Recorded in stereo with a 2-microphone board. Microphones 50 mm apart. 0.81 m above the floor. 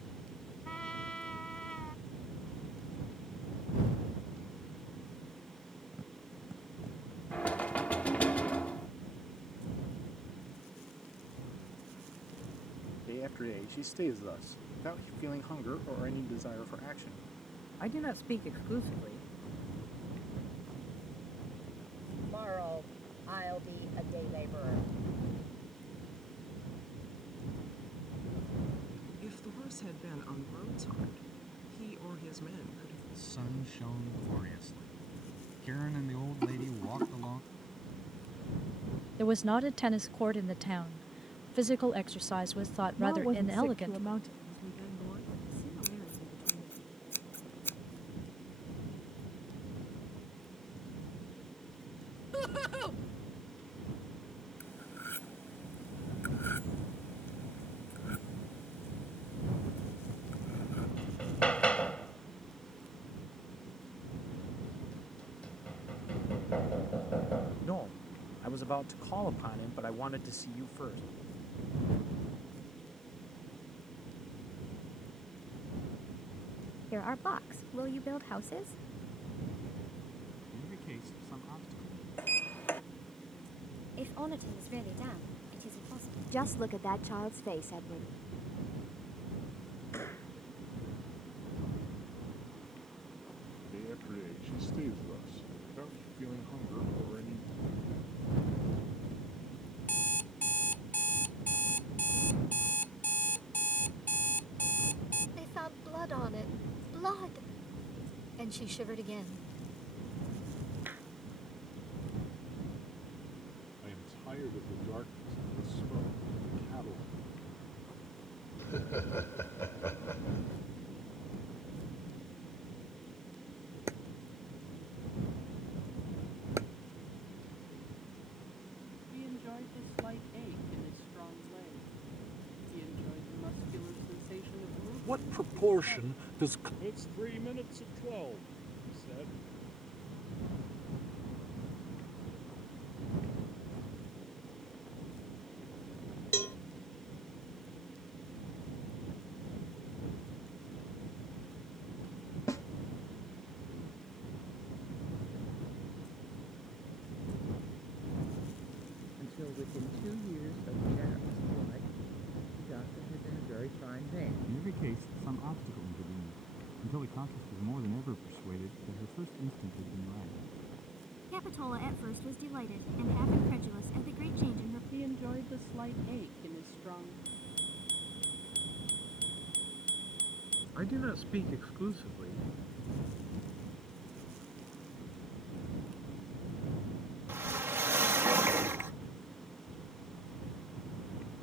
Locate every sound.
0.7 s a trumpet: 20° left (ahead or behind)
5.9 s tapping: 10° right (ahead or behind)
7.3 s knocking: 25° left (ahead or behind)
13.1 s a man speaking: 70° left (ahead or behind)
17.8 s a man speaking: 40° left (ahead or behind)
22.2 s a woman speaking: 50° right (ahead or behind)
29.2 s a woman speaking: 10° left (ahead or behind)
33.1 s a man speaking: 15° left (ahead or behind)
36.4 s a rattle: 20° left (ahead or behind)
39.2 s a woman speaking: 15° right (ahead or behind)
43.0 s a woman speaking: 10° left (ahead or behind)
44.5 s a woman speaking: 45° left (ahead or behind)
45.8 s scissors: 50° left (ahead or behind)
52.3 s laughter: 5° right (ahead or behind)
54.6 s cutlery clinking: 50° left (ahead or behind)
61.0 s hammering: 20° left (ahead or behind)
67.7 s a man speaking: 60° left (ahead or behind)
76.9 s a woman speaking: 45° left (ahead or behind)
80.5 s a man speaking: centre (ahead or behind)
82.2 s a sliding door: 45° left (ahead or behind)
84.0 s a woman speaking: 40° right (ahead or behind)
86.3 s a woman speaking: 45° left (ahead or behind)
89.9 s a gunshot: 60° left (ahead or behind)
93.7 s a man speaking: 10° right (ahead or behind)
99.9 s an alarm clock: 40° left (ahead or behind)
105.4 s a woman speaking: centre (ahead or behind)
110.8 s a clap: 35° right (ahead or behind)
113.8 s a man speaking: 5° right (ahead or behind)
118.6 s laughter: 55° left (ahead or behind)
123.9 s chopping: 65° right (ahead or behind)
129.1 s a woman speaking: 35° right (ahead or behind)
135.1 s a man speaking: 45° right (ahead or behind)
136.8 s a man speaking: 10° left (ahead or behind)
146.3 s a cowbell: 50° left (ahead or behind)
152.5 s a snare drum: 80° left
159.2 s a woman speaking: 5° left (ahead or behind)
164.5 s a man speaking: 50° right (ahead or behind)
171.3 s a woman speaking: 35° right (ahead or behind)
174.9 s a woman speaking: 55° right (ahead or behind)
177.2 s a bicycle bell: 25° left (ahead or behind)
180.8 s a man speaking: 20° right (ahead or behind)
187.3 s a whoosh: 55° right (ahead or behind)